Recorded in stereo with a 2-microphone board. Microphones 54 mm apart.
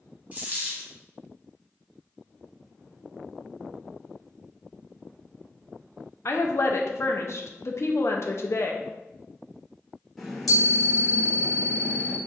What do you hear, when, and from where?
0.3 s a dropped coin: 30° right (ahead or behind), 1.1 m
6.2 s a woman speaking: 55° left (ahead or behind), 0.5 m
10.2 s a chime: centre (ahead or behind), 1.3 m